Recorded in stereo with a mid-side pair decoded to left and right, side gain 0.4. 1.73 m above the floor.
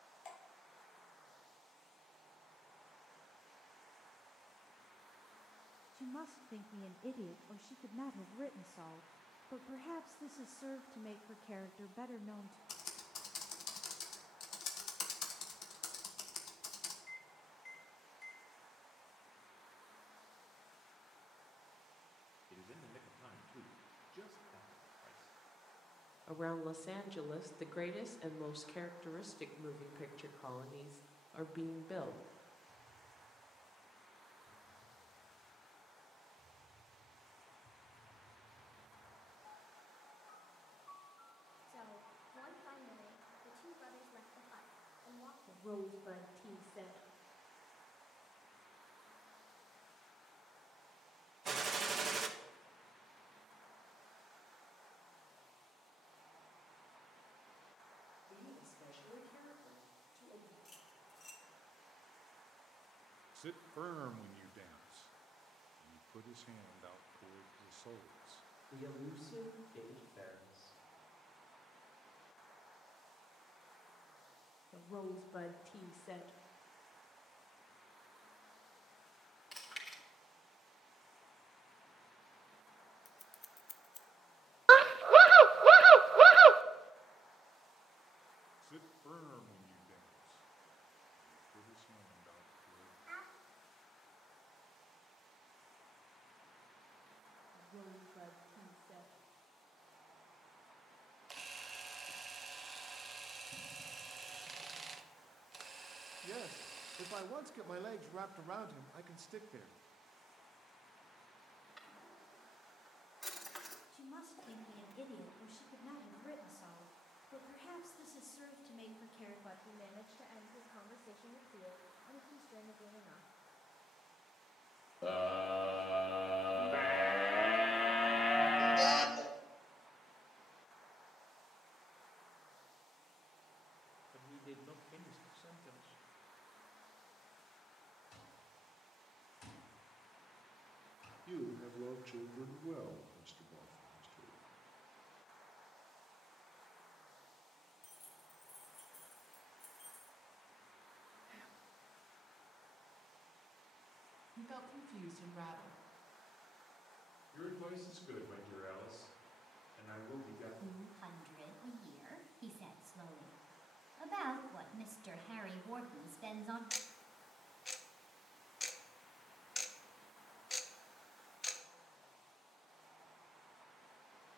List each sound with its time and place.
0.2 s dripping: 70° left, 1.6 m
5.9 s a woman speaking: 10° left, 0.5 m
12.7 s typing on a keyboard: 70° left, 1.4 m
17.1 s a microwave: 45° left, 1.3 m
22.5 s a man speaking: 10° left, 1.5 m
26.3 s a woman speaking: 25° left, 1.6 m
32.7 s an explosion: straight ahead, 3 m
39.4 s a piano: 65° left, 4 m
41.7 s a woman speaking: 45° left, 2.5 m
45.5 s a woman speaking: 20° left, 2.5 m
51.5 s a gunshot: 40° right, 1.4 m
58.2 s a woman speaking: 65° left, 4 m
60.6 s cutlery clinking: 50° left, 3 m
63.4 s a man speaking: 65° right, 0.7 m
68.7 s a woman speaking: 60° left, 4.5 m
74.7 s a woman speaking: 50° left, 1.5 m
79.5 s chewing: 15° left, 3.5 m
83.0 s scissors: 40° left, 0.8 m
84.7 s a scream: 45° right, 0.6 m
88.6 s a man speaking: 35° left, 1.4 m
93.1 s a child speaking: 25° right, 2.5 m
97.5 s a woman speaking: 45° right, 1.5 m
101.3 s a camera shutter: 35° right, 1.1 m
106.2 s a man speaking: 55° right, 0.9 m
111.8 s a drawer: 10° left, 3.5 m
113.9 s a woman speaking: 45° left, 2.5 m
119.4 s a woman speaking: 25° left, 1.3 m
125.0 s a scream: 35° left, 2.0 m
129.2 s a cowbell: 70° left, 3 m
134.1 s a woman speaking: 15° left, 1.9 m
138.1 s an alarm clock: 70° left, 5 m
141.3 s a man speaking: 20° right, 2 m
147.8 s keys jangling: 65° left, 5 m
151.3 s whispering: 30° right, 1.7 m
154.4 s a woman speaking: 25° right, 2.5 m
157.3 s a man speaking: 70° left, 5 m
160.6 s a woman speaking: 25° right, 2.5 m
166.7 s ticking: 30° left, 1.1 m